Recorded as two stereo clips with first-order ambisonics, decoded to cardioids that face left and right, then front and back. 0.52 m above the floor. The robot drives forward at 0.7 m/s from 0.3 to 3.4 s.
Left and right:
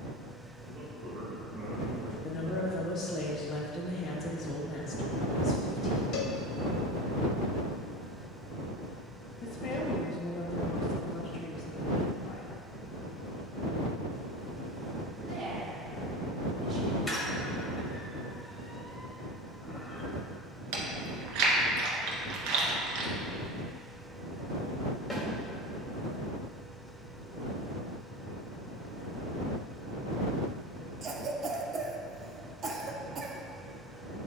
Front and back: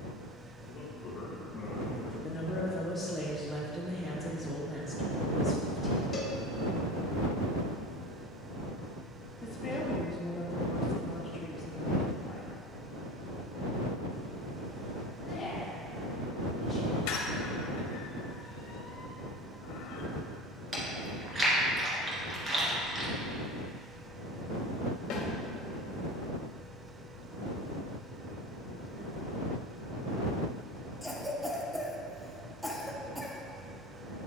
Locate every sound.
0.7 s a man speaking: 40° right, 2.5 m; by 2.1 s 65° right, 1.7 m
2.2 s a woman speaking: 35° left, 1.1 m; by 6.0 s 125° left, 1.0 m
6.1 s a cowbell: 65° left, 0.7 m
9.4 s a woman speaking: 70° left, 0.8 m
15.3 s a woman speaking: 55° right, 1.4 m
17.1 s a squeak: 5° left, 1.0 m
20.7 s chewing: 105° right, 1.5 m
25.1 s a snare drum: 5° left, 1.4 m
31.0 s a cough: 95° right, 0.7 m